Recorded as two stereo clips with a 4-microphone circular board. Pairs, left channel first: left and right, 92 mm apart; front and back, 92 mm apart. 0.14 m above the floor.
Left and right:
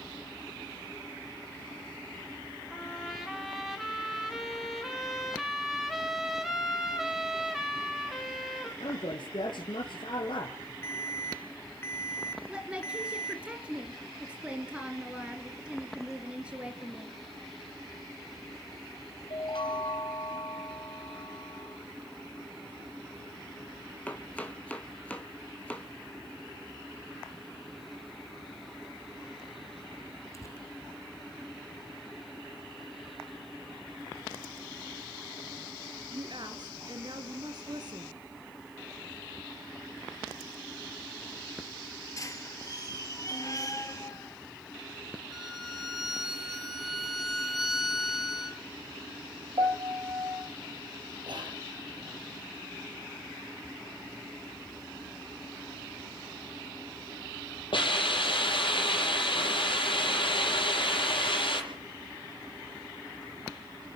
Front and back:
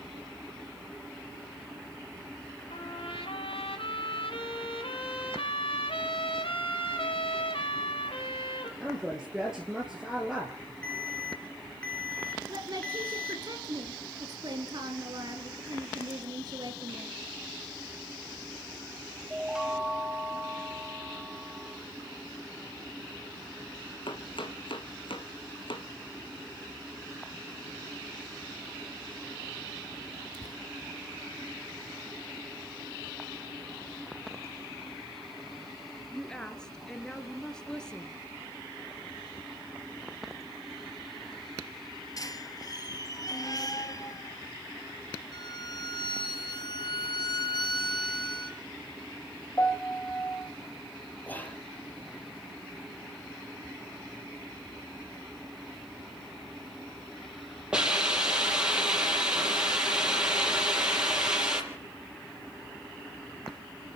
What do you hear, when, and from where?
2.7 s a trumpet: straight ahead, 3.5 m
8.8 s a man speaking: 100° left, 2.5 m
10.8 s an alarm: 60° left, 1.9 m
12.5 s a woman speaking: 165° right, 2 m
19.3 s a chime: 100° left, 1.1 m
24.1 s chopping: 15° left, 1.8 m
30.3 s tearing paper: 140° left, 3 m
36.1 s a woman speaking: 80° right, 1.9 m
42.2 s a squeak: 40° left, 1.2 m
45.3 s a violin: 5° right, 2.5 m
49.6 s a piano: 65° right, 5.5 m
51.2 s whispering: 70° right, 3.5 m
57.7 s a hiss: 105° left, 5 m